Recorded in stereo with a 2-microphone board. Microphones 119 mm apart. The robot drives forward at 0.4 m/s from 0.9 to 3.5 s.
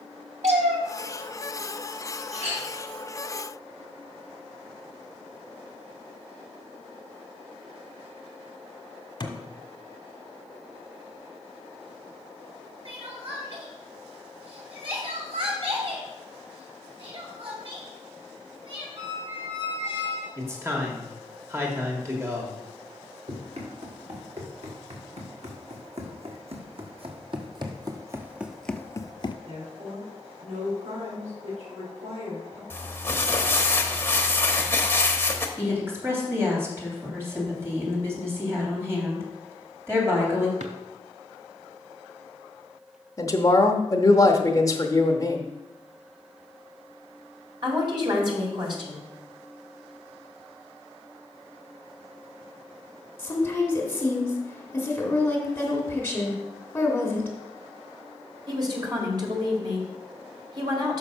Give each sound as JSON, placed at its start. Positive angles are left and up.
{"t": 0.4, "sound": "a cat meowing", "side_deg": -75, "distance_m": 1.2}
{"t": 2.3, "sound": "a clink", "side_deg": -65, "distance_m": 3.5}
{"t": 9.2, "sound": "a thud", "side_deg": 40, "distance_m": 1.0}
{"t": 12.8, "sound": "crying", "side_deg": -50, "distance_m": 2.0}
{"t": 19.0, "sound": "a squeak", "side_deg": -65, "distance_m": 3.5}
{"t": 20.4, "sound": "a man speaking", "side_deg": -20, "distance_m": 1.2}
{"t": 23.3, "sound": "running footsteps", "side_deg": -65, "distance_m": 3.5}
{"t": 29.5, "sound": "a woman speaking", "side_deg": -65, "distance_m": 3.5}
{"t": 32.7, "sound": "crumpling", "side_deg": 20, "distance_m": 0.8}
{"t": 35.6, "sound": "a woman speaking", "side_deg": -20, "distance_m": 3.0}
{"t": 40.6, "sound": "a drawer", "side_deg": -75, "distance_m": 0.8}
{"t": 43.2, "sound": "a woman speaking", "side_deg": 30, "distance_m": 0.8}
{"t": 47.6, "sound": "a woman speaking", "side_deg": -40, "distance_m": 2.0}
{"t": 53.2, "sound": "a woman speaking", "side_deg": 15, "distance_m": 2.0}
{"t": 58.5, "sound": "a woman speaking", "side_deg": -35, "distance_m": 2.0}